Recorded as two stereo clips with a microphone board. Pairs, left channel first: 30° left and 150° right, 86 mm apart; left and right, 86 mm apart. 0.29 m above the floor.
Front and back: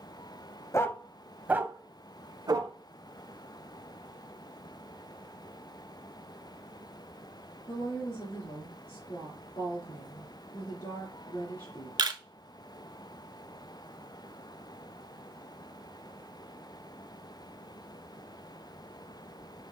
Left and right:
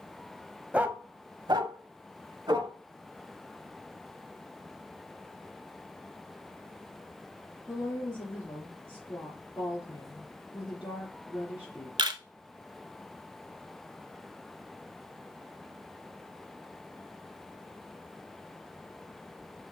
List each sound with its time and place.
0.7 s a dog barking: 20° right, 0.6 m; by 2.7 s 120° right, 1.3 m
7.7 s a woman speaking: 30° left, 2.5 m
12.0 s a camera shutter: 115° right, 0.6 m